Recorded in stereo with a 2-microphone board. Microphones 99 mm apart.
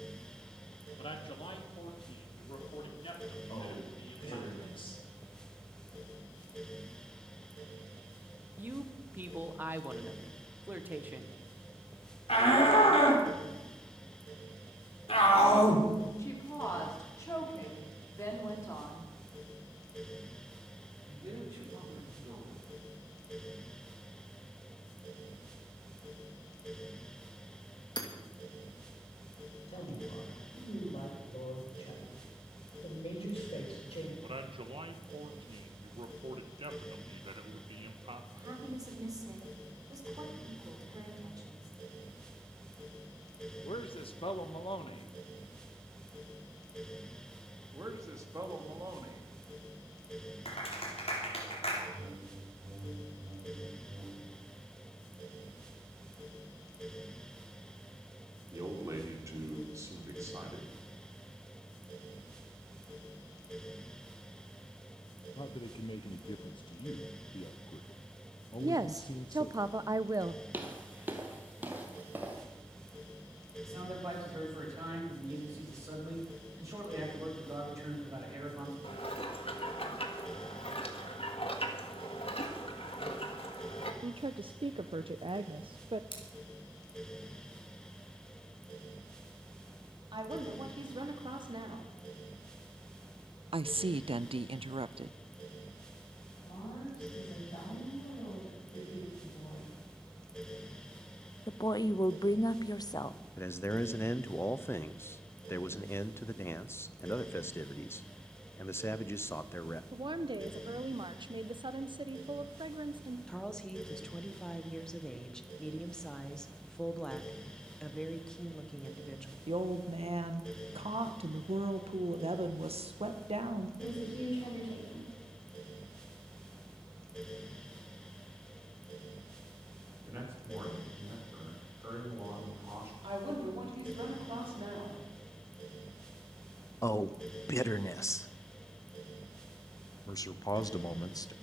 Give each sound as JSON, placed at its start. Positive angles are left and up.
{"t": 1.0, "sound": "a man speaking", "side_deg": 65, "distance_m": 2.0}
{"t": 3.5, "sound": "a man speaking", "side_deg": 60, "distance_m": 5.5}
{"t": 8.6, "sound": "a man speaking", "side_deg": -20, "distance_m": 1.4}
{"t": 12.3, "sound": "a shout", "side_deg": 85, "distance_m": 4.5}
{"t": 16.2, "sound": "a woman speaking", "side_deg": 30, "distance_m": 4.0}
{"t": 21.1, "sound": "a man speaking", "side_deg": -30, "distance_m": 6.5}
{"t": 28.0, "sound": "hammering", "side_deg": 45, "distance_m": 2.5}
{"t": 29.7, "sound": "a man speaking", "side_deg": 85, "distance_m": 5.5}
{"t": 34.2, "sound": "a man speaking", "side_deg": -65, "distance_m": 1.3}
{"t": 38.3, "sound": "a woman speaking", "side_deg": -35, "distance_m": 4.0}
{"t": 43.6, "sound": "a man speaking", "side_deg": 65, "distance_m": 1.3}
{"t": 47.7, "sound": "a man speaking", "side_deg": -30, "distance_m": 2.5}
{"t": 50.5, "sound": "a clap", "side_deg": 85, "distance_m": 4.0}
{"t": 51.9, "sound": "a whoosh", "side_deg": -20, "distance_m": 6.0}
{"t": 58.5, "sound": "a man speaking", "side_deg": -30, "distance_m": 3.5}
{"t": 65.3, "sound": "a man speaking", "side_deg": 60, "distance_m": 0.7}
{"t": 68.6, "sound": "a woman speaking", "side_deg": -35, "distance_m": 0.5}
{"t": 70.5, "sound": "footsteps", "side_deg": -20, "distance_m": 1.7}
{"t": 73.6, "sound": "a man speaking", "side_deg": -30, "distance_m": 9.5}
{"t": 78.8, "sound": "dishes clattering", "side_deg": 70, "distance_m": 1.7}
{"t": 84.0, "sound": "a woman speaking", "side_deg": -65, "distance_m": 0.6}
{"t": 86.1, "sound": "scissors", "side_deg": 60, "distance_m": 3.5}
{"t": 90.1, "sound": "a woman speaking", "side_deg": -55, "distance_m": 2.5}
{"t": 93.5, "sound": "a woman speaking", "side_deg": -70, "distance_m": 0.5}
{"t": 96.4, "sound": "a woman speaking", "side_deg": 65, "distance_m": 9.5}
{"t": 101.5, "sound": "a woman speaking", "side_deg": 40, "distance_m": 0.6}
{"t": 103.4, "sound": "a man speaking", "side_deg": 25, "distance_m": 0.6}
{"t": 109.9, "sound": "a woman speaking", "side_deg": -55, "distance_m": 0.9}
{"t": 113.3, "sound": "a woman speaking", "side_deg": 5, "distance_m": 1.3}
{"t": 119.5, "sound": "a woman speaking", "side_deg": -85, "distance_m": 1.4}
{"t": 123.8, "sound": "a woman speaking", "side_deg": 55, "distance_m": 8.0}
{"t": 130.1, "sound": "a man speaking", "side_deg": -25, "distance_m": 6.0}
{"t": 133.0, "sound": "a woman speaking", "side_deg": -60, "distance_m": 4.5}
{"t": 136.8, "sound": "a man speaking", "side_deg": 30, "distance_m": 0.6}
{"t": 140.1, "sound": "a man speaking", "side_deg": 40, "distance_m": 0.7}